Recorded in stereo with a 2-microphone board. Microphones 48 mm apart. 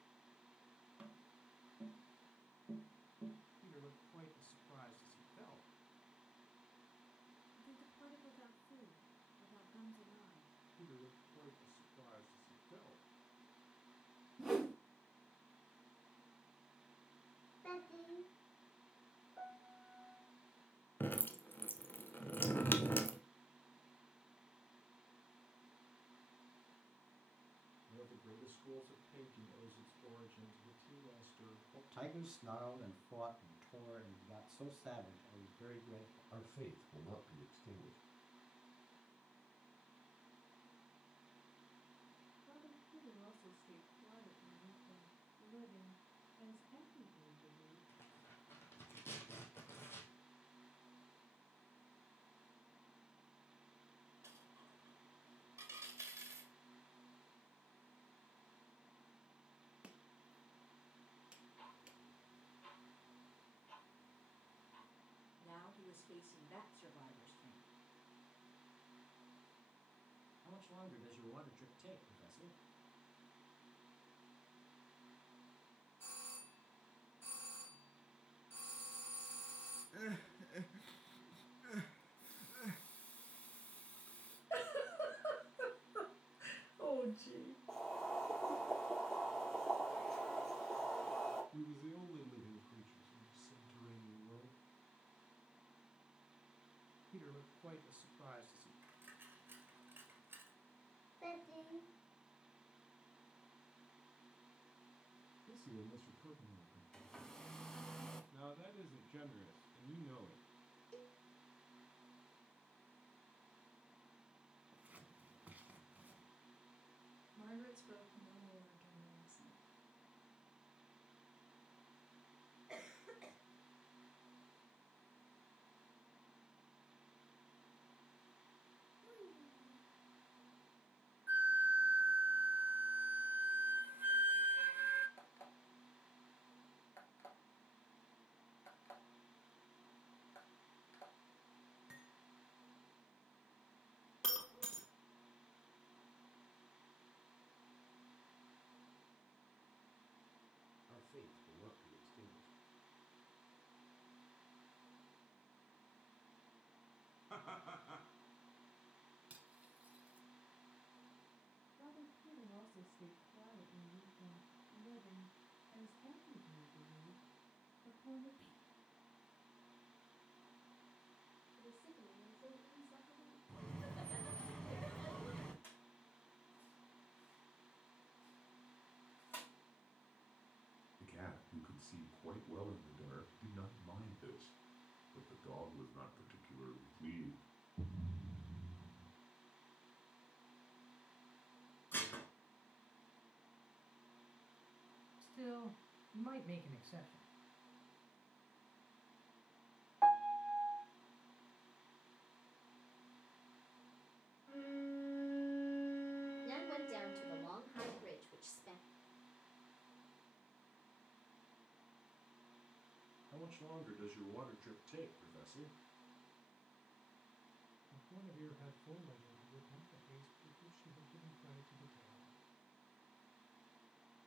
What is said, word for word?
Peter looked quite as surprised as he felt. They departed without food, without guns and knives. Peter looked quite as surprised as he felt. Daddy. One of the greatest schools of painting owes its origin to the tea master. Well, tigers snarled and fought and tore and got so savage I was very grateful. Our faith will not be extinguished. Father Peter also stayed quiet and went on living as everyone believed. Now he was facing that survivor's thing. How much longer does your water trip take, Professor? Oh, gee. We was the only living creatures in the subterranean world. Peter looked quite as surprised as he... Daddy. This is Mister Copenhagen. Now that isn't generous, and you know it. Margaret spoke no more during the lesson. Our faith will not be extinguished. Father Peter also stayed quiet and weeping, living as everyone believed upon the peak. It is sickening and so insufferable. The cat, who could see quite well in the dark, did not mind this, but the dog was not particularly pleased. Still, you might make an exception. Ned went down to the long high bridge which spanned. How much longer does your water trip take, Professor? If one of you had full leisure to repent the haste with which you have given credit to the tale,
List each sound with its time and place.
1.0 s tapping: 25° right (ahead or behind), 1.3 m
3.6 s a man speaking: 25° left (ahead or behind), 1.1 m
7.6 s a woman speaking: 40° left (ahead or behind), 1.8 m
10.8 s a man speaking: 45° left (ahead or behind), 2.5 m
14.4 s a whoosh: 5° right (ahead or behind), 1.4 m
17.6 s a child speaking: 20° left (ahead or behind), 2 m
19.4 s a piano: centre (ahead or behind), 2.5 m
21.0 s dripping: 45° left (ahead or behind), 0.7 m
27.9 s a man speaking: 40° right (ahead or behind), 1.8 m
31.9 s a man speaking: 10° right (ahead or behind), 1.3 m
36.3 s a man speaking: 55° left (ahead or behind), 4 m
42.5 s a woman speaking: 30° left (ahead or behind), 3.5 m
47.9 s tearing paper: 60° left (ahead or behind), 1.5 m
54.2 s a dropped coin: 75° right (ahead or behind), 1.6 m
59.8 s chopping: 20° right (ahead or behind), 1.0 m
61.6 s ticking: 15° left (ahead or behind), 2.0 m
65.4 s a woman speaking: 50° left (ahead or behind), 2.5 m
70.4 s a man speaking: 15° right (ahead or behind), 1.5 m
76.0 s a doorbell: 55° left (ahead or behind), 4 m
79.9 s crying: 10° left (ahead or behind), 0.8 m
82.0 s a running tap: 30° left (ahead or behind), 1.0 m
84.5 s a giggle: 70° left (ahead or behind), 2.5 m
87.7 s boiling: 10° left (ahead or behind), 2.5 m
91.5 s a man speaking: centre (ahead or behind), 1.8 m
97.1 s a man speaking: 30° right (ahead or behind), 1.2 m
98.8 s a dropped coin: 50° right (ahead or behind), 1.5 m
101.2 s a child speaking: centre (ahead or behind), 2.5 m
105.5 s a man speaking: 15° right (ahead or behind), 1.2 m
106.9 s a hair dryer: 15° left (ahead or behind), 0.9 m
108.3 s a man speaking: 15° right (ahead or behind), 1.0 m
110.9 s a cowbell: 20° left (ahead or behind), 1.3 m
114.7 s scissors: 35° right (ahead or behind), 1.1 m
117.3 s a woman speaking: 20° right (ahead or behind), 2 m
122.7 s a cough: 15° right (ahead or behind), 1.0 m
129.0 s a child speaking: 10° right (ahead or behind), 1.3 m
131.3 s a flute: 45° right (ahead or behind), 0.6 m
135.2 s an alarm clock: 65° left (ahead or behind), 1.7 m
141.9 s cutlery clinking: 15° right (ahead or behind), 0.9 m
144.2 s breaking glass: 10° left (ahead or behind), 1.7 m
150.9 s a man speaking: 5° right (ahead or behind), 2.5 m
157.3 s laughter: 5° left (ahead or behind), 1.1 m
159.3 s cutlery clinking: 30° right (ahead or behind), 1.0 m
161.8 s a woman speaking: 35° left (ahead or behind), 2.5 m
168.4 s whispering: centre (ahead or behind), 1.1 m
171.6 s a woman speaking: centre (ahead or behind), 2.5 m
173.5 s laughter: 20° left (ahead or behind), 1.4 m
175.6 s a squeak: 45° left (ahead or behind), 3.5 m
181.0 s a man speaking: 20° left (ahead or behind), 2.5 m
187.8 s a thud: 15° right (ahead or behind), 0.8 m
191.9 s dishes clattering: 50° left (ahead or behind), 1.2 m
195.2 s a man speaking: 25° right (ahead or behind), 1.4 m
200.0 s a piano: 10° right (ahead or behind), 0.5 m
204.5 s a violin: 50° left (ahead or behind), 4 m
206.4 s a woman speaking: 15° left (ahead or behind), 4 m
207.8 s a pop: 30° left (ahead or behind), 3 m
213.3 s a man speaking: 15° right (ahead or behind), 2 m
217.9 s a man speaking: 10° right (ahead or behind), 1.0 m